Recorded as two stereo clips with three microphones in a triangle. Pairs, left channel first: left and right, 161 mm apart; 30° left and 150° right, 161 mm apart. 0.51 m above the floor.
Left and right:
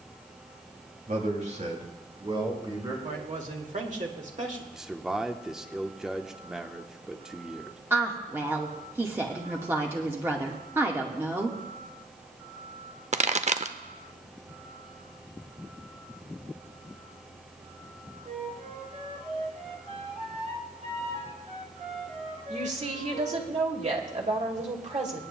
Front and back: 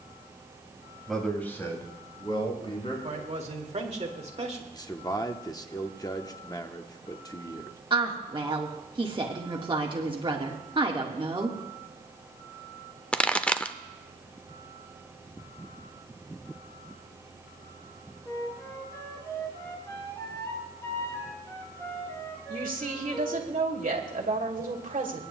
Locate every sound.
1.1 s a man speaking: 60° right, 2 m; by 2.9 s 25° right, 4 m
3.0 s a man speaking: 115° right, 1.8 m
4.7 s a man speaking: 5° right, 0.8 m
7.9 s a woman speaking: 150° right, 1.1 m
13.1 s a pop: 55° right, 0.5 m
18.2 s a flute: 45° right, 1.9 m
22.5 s a woman speaking: 130° right, 2.0 m